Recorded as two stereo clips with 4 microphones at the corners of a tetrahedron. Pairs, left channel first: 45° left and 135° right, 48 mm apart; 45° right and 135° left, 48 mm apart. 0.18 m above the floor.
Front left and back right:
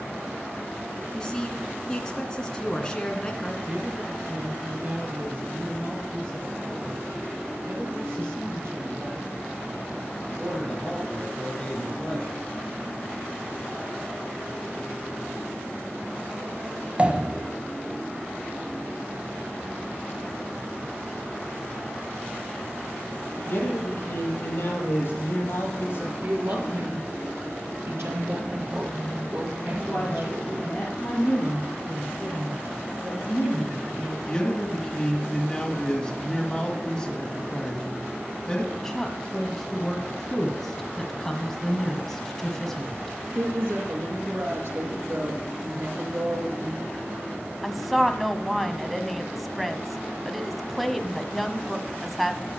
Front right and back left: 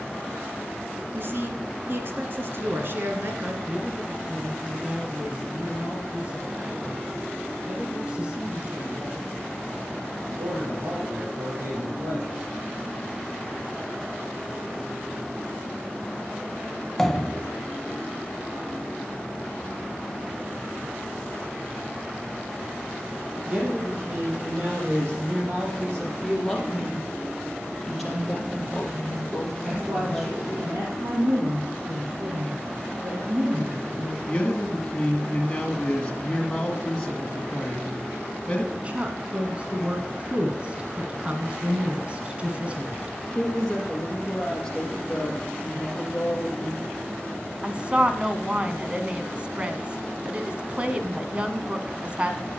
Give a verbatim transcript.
You see, he expects us to do our share of Metcalf. Now is near mouth piece of field welcoming to John Duffin both and why that's my moon. The other one between and now is near mouth piece of the Chuck goes to work fruits that comes the nearest to his work. It was at the little garage, they could go, you never go. I saw no wine at any of the sprints, but it is plain that young Brooke has had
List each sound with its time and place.
1.1 s a woman speaking: 115° left, 2 m
3.6 s a man speaking: 165° right, 5 m
10.3 s a man speaking: 115° left, 7 m
17.0 s a pop: 120° right, 0.5 m
23.4 s a man speaking: 85° left, 5.5 m
26.2 s a woman speaking: 130° right, 4.5 m
29.6 s a woman speaking: 130° left, 5 m
34.3 s a man speaking: 10° right, 1.7 m
38.7 s a woman speaking: 120° left, 1.4 m
43.3 s a woman speaking: 120° right, 4 m
47.6 s a woman speaking: 140° left, 1.0 m